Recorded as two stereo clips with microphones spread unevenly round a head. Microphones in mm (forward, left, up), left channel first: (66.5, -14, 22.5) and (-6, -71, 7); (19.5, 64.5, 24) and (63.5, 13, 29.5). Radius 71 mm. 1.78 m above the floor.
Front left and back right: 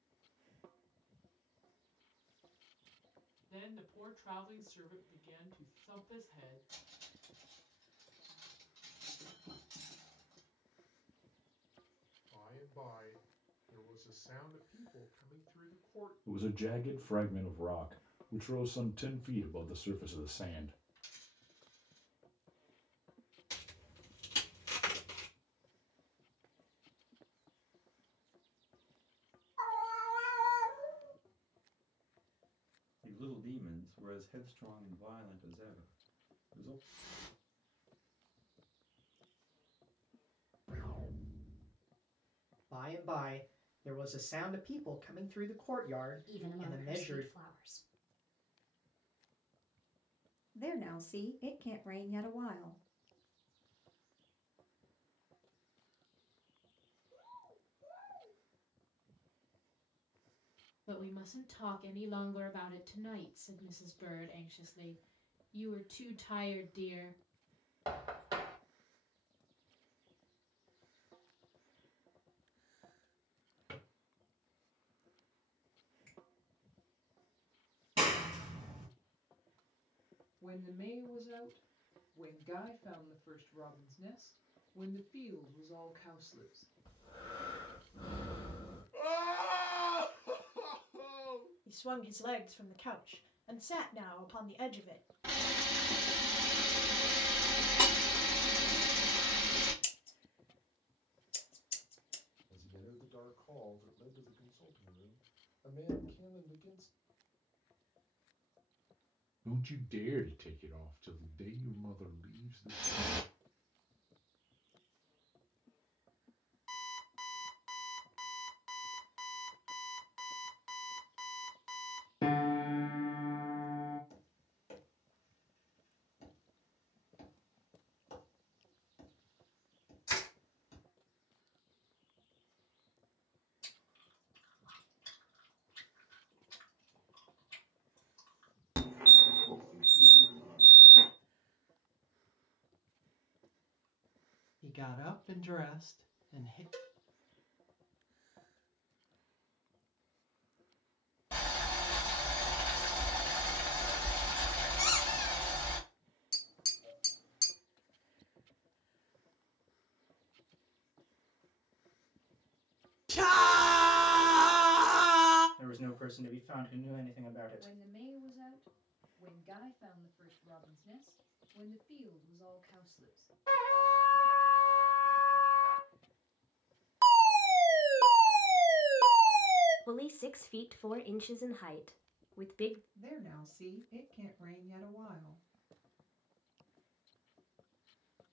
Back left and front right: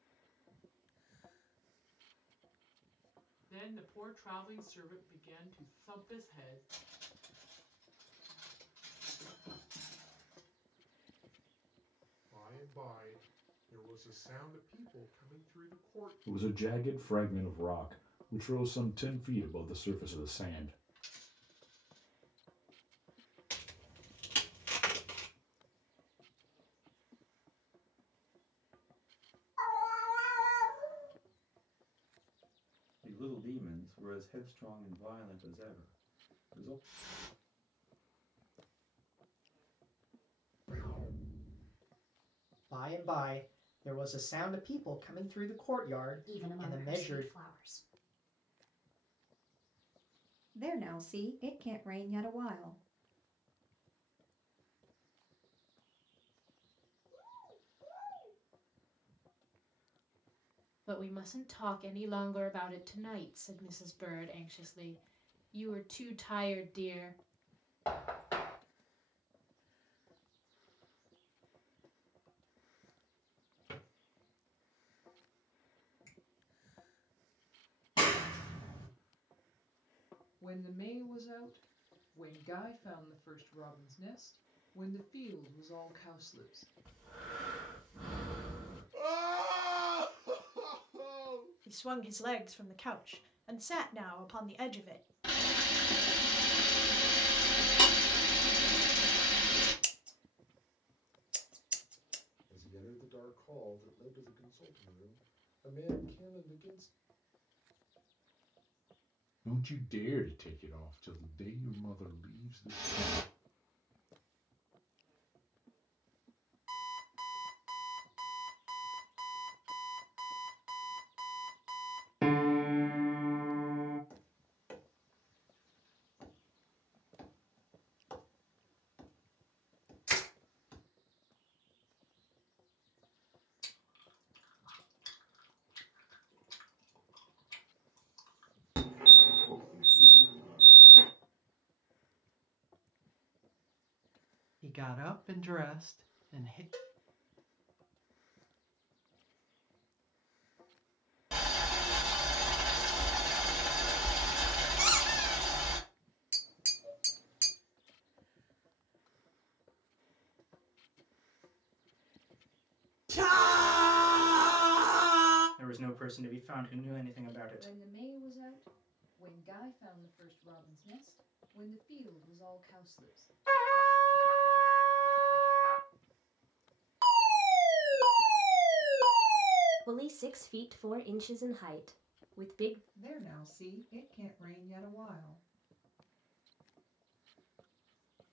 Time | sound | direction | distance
3.5 | a woman speaking | 75° left | 1.7 m
6.7 | cutlery clinking | straight behind | 1.0 m
12.3 | a man speaking | 25° left | 1.0 m
16.3 | a man speaking | 115° left | 0.5 m
20.9 | a dropped coin | 60° left | 1.8 m
23.5 | a crack | 70° left | 1.4 m
29.6 | a scream | 90° left | 0.8 m
33.0 | a man speaking | 140° right | 0.8 m
36.8 | dripping | 30° left | 1.8 m
40.7 | an explosion | 130° left | 0.8 m
42.7 | a man speaking | 120° left | 0.9 m
46.3 | a woman speaking | 85° left | 1.7 m
50.5 | a woman speaking | 5° left | 0.6 m
57.1 | a bird | 100° left | 1.3 m
60.9 | a woman speaking | 50° left | 1.1 m
67.9 | knocking | 175° right | 0.7 m
73.7 | a drawer | 155° left | 1.8 m
76.1 | a finger snap | 110° left | 1.1 m
78.0 | a clap | 170° left | 1.2 m
80.4 | a woman speaking | 100° left | 0.9 m
86.8 | breathing | 45° left | 1.8 m
88.9 | crying | 25° right | 0.8 m
91.7 | a woman speaking | 40° left | 0.7 m
95.2 | a camera shutter | 140° left | 0.9 m
99.8 | scissors | 25° left | 0.5 m
102.5 | a man speaking | 80° left | 1.5 m
105.9 | a thud | 35° left | 2 m
109.5 | a man speaking | 150° left | 0.6 m
112.7 | dripping | 65° right | 1.2 m
116.7 | an alarm clock | 20° right | 0.9 m
122.2 | a piano | 30° left | 0.5 m
124.1 | tapping | 65° left | 0.9 m
130.1 | crushing | 60° left | 2 m
133.6 | chewing | 105° left | 1.1 m
138.8 | a fire alarm | 105° right | 0.6 m
144.6 | a woman speaking | 20° left | 0.7 m
146.7 | a cowbell | 165° right | 0.7 m
151.3 | boiling | 20° left | 1.4 m
154.8 | a squeak | 15° left | 1.4 m
156.3 | tapping | 10° left | 1.0 m
163.1 | a scream | 45° right | 0.6 m
165.6 | a man speaking | 45° left | 1.1 m
167.6 | a woman speaking | 130° left | 1.1 m
173.5 | a trumpet | 70° left | 1.0 m
177.0 | a fire alarm | 95° right | 0.5 m
179.9 | a woman speaking | 25° right | 0.6 m
182.9 | a woman speaking | 150° left | 1.2 m